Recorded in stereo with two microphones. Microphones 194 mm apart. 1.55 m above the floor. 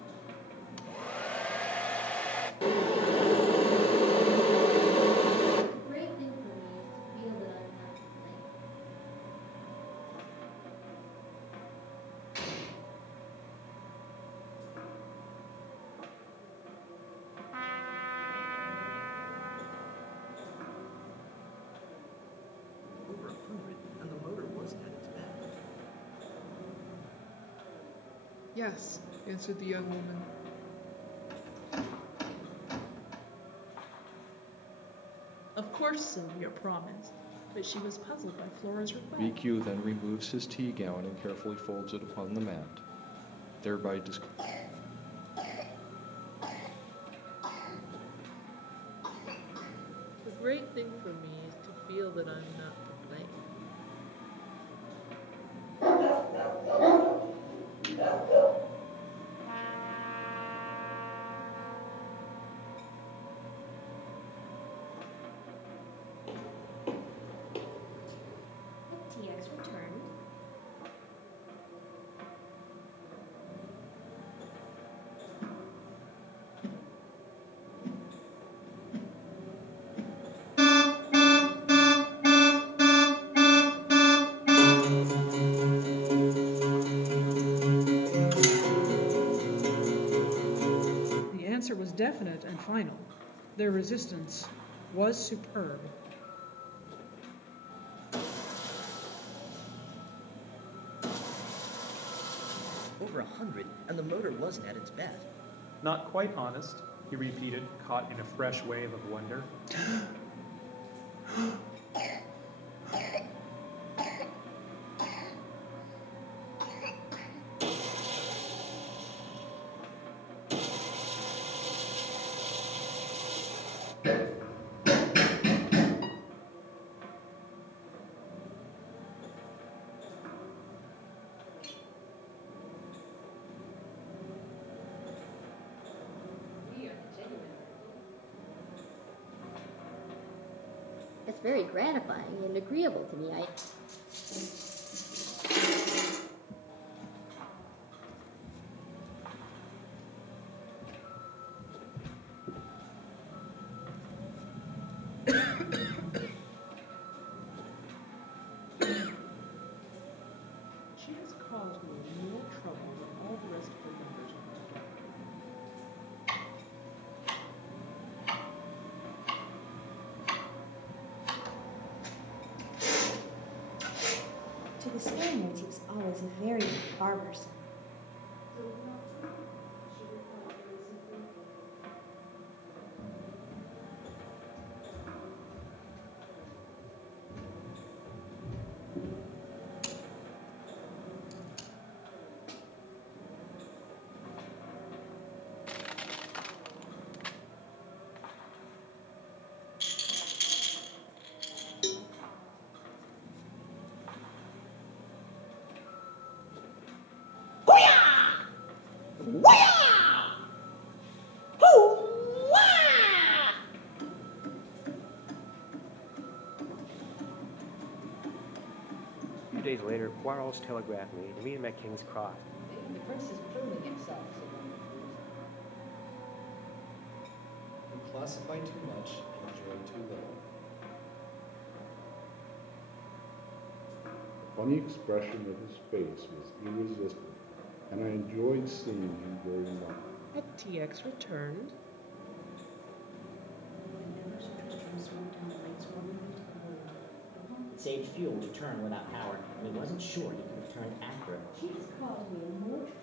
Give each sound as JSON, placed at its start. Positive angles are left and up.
{"t": 0.8, "sound": "a hair dryer", "side_deg": 5, "distance_m": 0.8}
{"t": 2.6, "sound": "boiling", "side_deg": 30, "distance_m": 1.6}
{"t": 5.7, "sound": "a woman speaking", "side_deg": 75, "distance_m": 9.0}
{"t": 12.3, "sound": "an explosion", "side_deg": 65, "distance_m": 3.5}
{"t": 17.5, "sound": "a trumpet", "side_deg": -10, "distance_m": 2.0}
{"t": 23.1, "sound": "a man speaking", "side_deg": 15, "distance_m": 1.8}
{"t": 28.6, "sound": "a woman speaking", "side_deg": 70, "distance_m": 0.9}
{"t": 31.3, "sound": "a rattle", "side_deg": 20, "distance_m": 1.8}
{"t": 35.6, "sound": "a woman speaking", "side_deg": 80, "distance_m": 1.2}
{"t": 39.2, "sound": "a man speaking", "side_deg": 0, "distance_m": 0.7}
{"t": 44.4, "sound": "a cough", "side_deg": 20, "distance_m": 3.5}
{"t": 50.2, "sound": "a woman speaking", "side_deg": -75, "distance_m": 0.7}
{"t": 55.8, "sound": "a dog barking", "side_deg": 80, "distance_m": 8.5}
{"t": 57.8, "sound": "laughter", "side_deg": -30, "distance_m": 1.3}
{"t": 59.5, "sound": "a trumpet", "side_deg": 40, "distance_m": 1.6}
{"t": 66.3, "sound": "footsteps", "side_deg": 35, "distance_m": 2.5}
{"t": 68.9, "sound": "a woman speaking", "side_deg": 75, "distance_m": 2.5}
{"t": 75.4, "sound": "a whoosh", "side_deg": 85, "distance_m": 1.8}
{"t": 80.6, "sound": "an alarm", "side_deg": 60, "distance_m": 4.5}
{"t": 84.6, "sound": "a guitar", "side_deg": -30, "distance_m": 1.5}
{"t": 91.3, "sound": "a woman speaking", "side_deg": 55, "distance_m": 0.8}
{"t": 98.1, "sound": "sawing", "side_deg": 15, "distance_m": 1.5}
{"t": 103.0, "sound": "a man speaking", "side_deg": -65, "distance_m": 0.7}
{"t": 105.8, "sound": "a man speaking", "side_deg": -15, "distance_m": 1.0}
{"t": 109.7, "sound": "a gasp", "side_deg": 55, "distance_m": 2.5}
{"t": 111.9, "sound": "a cough", "side_deg": 50, "distance_m": 1.4}
{"t": 117.6, "sound": "sawing", "side_deg": -35, "distance_m": 0.6}
{"t": 124.0, "sound": "hammering", "side_deg": 45, "distance_m": 4.0}
{"t": 126.0, "sound": "a piano", "side_deg": 45, "distance_m": 2.0}
{"t": 131.6, "sound": "a clink", "side_deg": 45, "distance_m": 3.0}
{"t": 136.6, "sound": "a woman speaking", "side_deg": 40, "distance_m": 5.5}
{"t": 141.3, "sound": "a woman speaking", "side_deg": -70, "distance_m": 0.6}
{"t": 143.6, "sound": "a dropped coin", "side_deg": 60, "distance_m": 4.5}
{"t": 146.5, "sound": "a cupboard door", "side_deg": 45, "distance_m": 0.9}
{"t": 153.2, "sound": "an explosion", "side_deg": -35, "distance_m": 2.0}
{"t": 155.3, "sound": "a cough", "side_deg": 55, "distance_m": 1.4}
{"t": 161.0, "sound": "a woman speaking", "side_deg": 85, "distance_m": 1.7}
{"t": 166.3, "sound": "ticking", "side_deg": 60, "distance_m": 5.0}
{"t": 171.4, "sound": "a squeak", "side_deg": 70, "distance_m": 2.5}
{"t": 174.8, "sound": "a woman speaking", "side_deg": -40, "distance_m": 1.9}
{"t": 176.6, "sound": "an explosion", "side_deg": 65, "distance_m": 1.5}
{"t": 178.5, "sound": "a woman speaking", "side_deg": 75, "distance_m": 5.0}
{"t": 183.0, "sound": "a cupboard door", "side_deg": 60, "distance_m": 3.5}
{"t": 189.8, "sound": "scissors", "side_deg": 55, "distance_m": 1.7}
{"t": 192.5, "sound": "a snare drum", "side_deg": 65, "distance_m": 2.0}
{"t": 195.7, "sound": "crushing", "side_deg": 5, "distance_m": 0.8}
{"t": 199.8, "sound": "a rattle", "side_deg": 55, "distance_m": 2.0}
{"t": 201.8, "sound": "a cowbell", "side_deg": 65, "distance_m": 0.7}
{"t": 207.7, "sound": "a shout", "side_deg": 35, "distance_m": 0.7}
{"t": 214.0, "sound": "keys jangling", "side_deg": 75, "distance_m": 1.9}
{"t": 219.5, "sound": "a man speaking", "side_deg": 10, "distance_m": 0.6}
{"t": 222.7, "sound": "a man speaking", "side_deg": 35, "distance_m": 3.0}
{"t": 227.9, "sound": "a man speaking", "side_deg": 40, "distance_m": 2.5}
{"t": 234.4, "sound": "a man speaking", "side_deg": -50, "distance_m": 0.8}
{"t": 240.3, "sound": "a woman speaking", "side_deg": -60, "distance_m": 0.6}
{"t": 244.0, "sound": "a woman speaking", "side_deg": 85, "distance_m": 3.5}
{"t": 247.7, "sound": "a man speaking", "side_deg": 30, "distance_m": 1.6}
{"t": 251.5, "sound": "a woman speaking", "side_deg": 55, "distance_m": 2.0}